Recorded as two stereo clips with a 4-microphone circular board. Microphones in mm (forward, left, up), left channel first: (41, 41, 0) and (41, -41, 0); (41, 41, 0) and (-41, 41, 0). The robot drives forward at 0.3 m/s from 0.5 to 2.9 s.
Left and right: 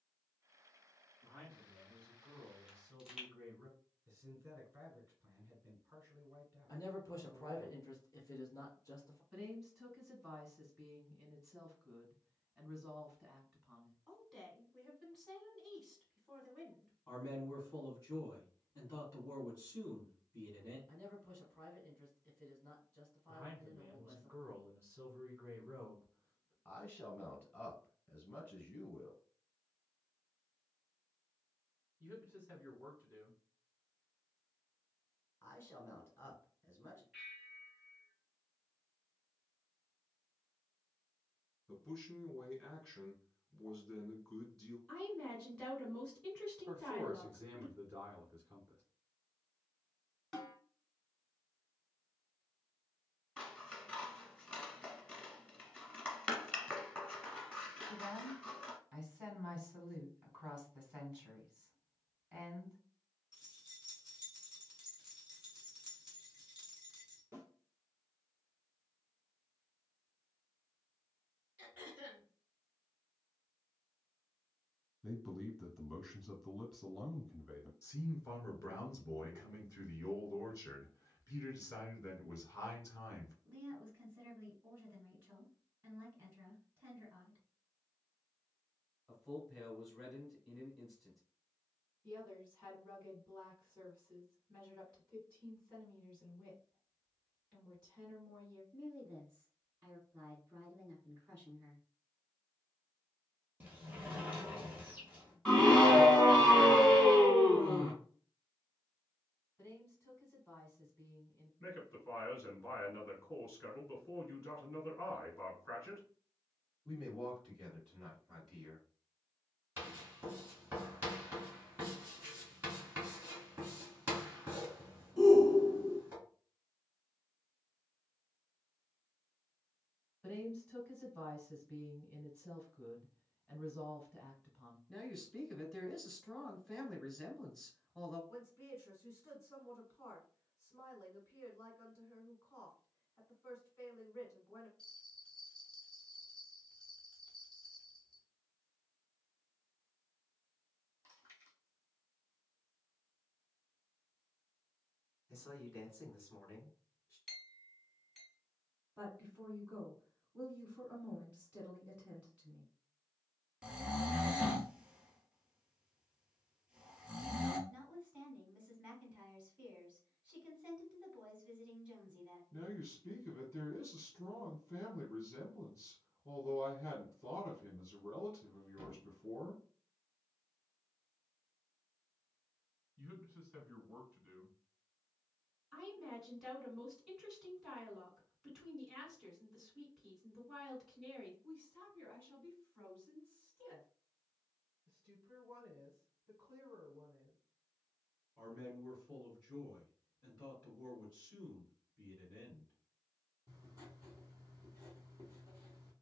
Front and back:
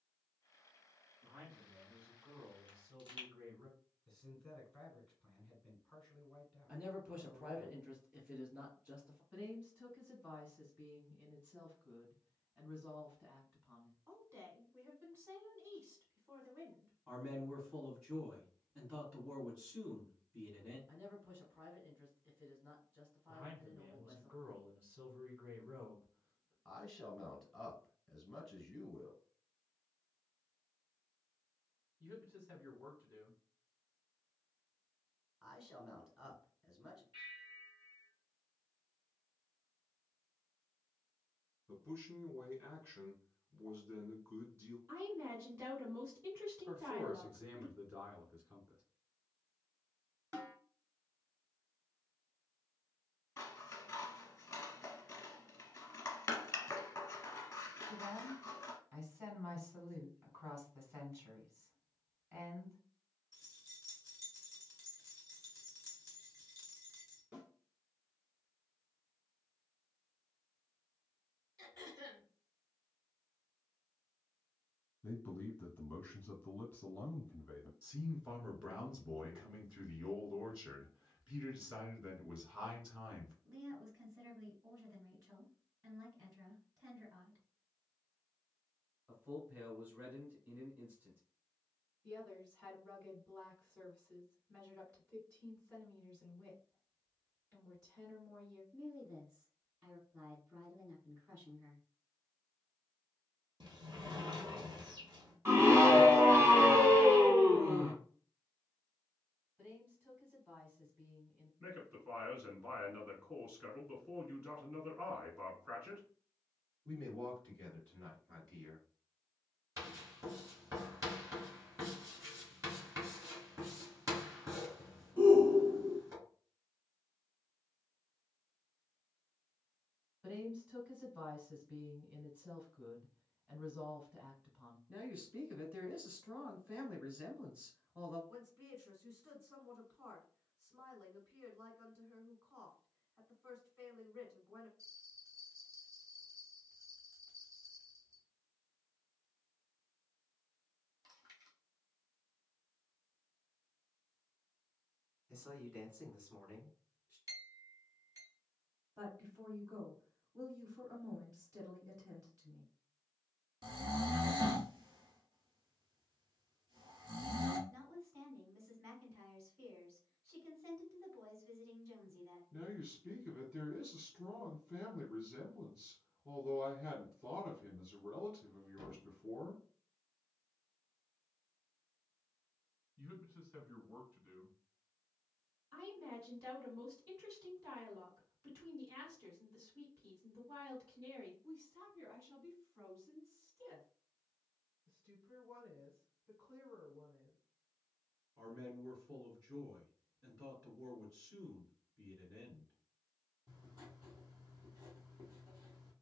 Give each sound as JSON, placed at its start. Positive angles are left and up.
{"t": 1.2, "sound": "a man speaking", "azimuth_deg": 130, "distance_m": 1.2}
{"t": 2.7, "sound": "a pop", "azimuth_deg": -175, "distance_m": 1.2}
{"t": 4.1, "sound": "a man speaking", "azimuth_deg": -110, "distance_m": 1.0}
{"t": 6.7, "sound": "a man speaking", "azimuth_deg": 110, "distance_m": 1.4}
{"t": 9.3, "sound": "a woman speaking", "azimuth_deg": -160, "distance_m": 1.6}
{"t": 14.1, "sound": "a woman speaking", "azimuth_deg": 180, "distance_m": 1.3}
{"t": 17.1, "sound": "a man speaking", "azimuth_deg": 140, "distance_m": 1.7}
{"t": 20.9, "sound": "a man speaking", "azimuth_deg": 145, "distance_m": 1.3}
{"t": 23.3, "sound": "a man speaking", "azimuth_deg": -135, "distance_m": 1.1}
{"t": 26.6, "sound": "a man speaking", "azimuth_deg": 85, "distance_m": 1.2}
{"t": 32.0, "sound": "a man speaking", "azimuth_deg": -135, "distance_m": 1.2}
{"t": 35.4, "sound": "a man speaking", "azimuth_deg": 110, "distance_m": 1.3}
{"t": 37.1, "sound": "a bell", "azimuth_deg": -170, "distance_m": 1.9}
{"t": 41.7, "sound": "a man speaking", "azimuth_deg": 170, "distance_m": 1.4}
{"t": 44.9, "sound": "a woman speaking", "azimuth_deg": 160, "distance_m": 1.1}
{"t": 46.7, "sound": "a man speaking", "azimuth_deg": -135, "distance_m": 1.7}
{"t": 50.3, "sound": "a snare drum", "azimuth_deg": 170, "distance_m": 1.3}
{"t": 53.4, "sound": "scissors", "azimuth_deg": 20, "distance_m": 0.8}
{"t": 57.9, "sound": "a woman speaking", "azimuth_deg": -155, "distance_m": 1.4}
{"t": 63.3, "sound": "keys jangling", "azimuth_deg": -170, "distance_m": 1.4}
{"t": 67.3, "sound": "a snare drum", "azimuth_deg": -135, "distance_m": 2.0}
{"t": 71.6, "sound": "throat clearing", "azimuth_deg": -155, "distance_m": 1.1}
{"t": 75.0, "sound": "a man speaking", "azimuth_deg": 0, "distance_m": 1.0}
{"t": 77.8, "sound": "a man speaking", "azimuth_deg": 115, "distance_m": 1.4}
{"t": 83.4, "sound": "a woman speaking", "azimuth_deg": -150, "distance_m": 1.9}
{"t": 89.1, "sound": "a man speaking", "azimuth_deg": 175, "distance_m": 1.0}
{"t": 92.0, "sound": "a woman speaking", "azimuth_deg": 155, "distance_m": 2.0}
{"t": 98.7, "sound": "a woman speaking", "azimuth_deg": -150, "distance_m": 1.7}
{"t": 103.6, "sound": "a sliding door", "azimuth_deg": -160, "distance_m": 1.0}
{"t": 105.5, "sound": "a scream", "azimuth_deg": 155, "distance_m": 1.4}
{"t": 109.6, "sound": "a woman speaking", "azimuth_deg": 135, "distance_m": 1.2}
{"t": 111.6, "sound": "a man speaking", "azimuth_deg": 125, "distance_m": 1.6}
{"t": 116.8, "sound": "a man speaking", "azimuth_deg": 175, "distance_m": 1.8}
{"t": 119.8, "sound": "writing", "azimuth_deg": -150, "distance_m": 1.4}
{"t": 125.2, "sound": "a shout", "azimuth_deg": 170, "distance_m": 1.1}
{"t": 130.2, "sound": "a woman speaking", "azimuth_deg": 130, "distance_m": 1.2}
{"t": 134.9, "sound": "a man speaking", "azimuth_deg": 160, "distance_m": 1.1}
{"t": 138.3, "sound": "a woman speaking", "azimuth_deg": 135, "distance_m": 1.9}
{"t": 144.8, "sound": "a bell", "azimuth_deg": 165, "distance_m": 0.7}
{"t": 151.0, "sound": "chewing", "azimuth_deg": -145, "distance_m": 1.3}
{"t": 155.3, "sound": "a man speaking", "azimuth_deg": 125, "distance_m": 1.9}
{"t": 157.3, "sound": "a clink", "azimuth_deg": 170, "distance_m": 1.1}
{"t": 159.0, "sound": "a woman speaking", "azimuth_deg": -150, "distance_m": 1.6}
{"t": 163.6, "sound": "snoring", "azimuth_deg": -165, "distance_m": 0.6}
{"t": 167.7, "sound": "a woman speaking", "azimuth_deg": -155, "distance_m": 1.3}
{"t": 172.5, "sound": "a man speaking", "azimuth_deg": 105, "distance_m": 1.4}
{"t": 178.8, "sound": "a thud", "azimuth_deg": -160, "distance_m": 1.5}
{"t": 183.0, "sound": "a man speaking", "azimuth_deg": -145, "distance_m": 1.3}
{"t": 185.7, "sound": "a woman speaking", "azimuth_deg": -175, "distance_m": 1.7}
{"t": 191.4, "sound": "a woman speaking", "azimuth_deg": 145, "distance_m": 1.7}
{"t": 194.9, "sound": "a woman speaking", "azimuth_deg": -145, "distance_m": 1.1}
{"t": 198.4, "sound": "a man speaking", "azimuth_deg": 160, "distance_m": 1.7}
{"t": 203.5, "sound": "writing", "azimuth_deg": -140, "distance_m": 1.4}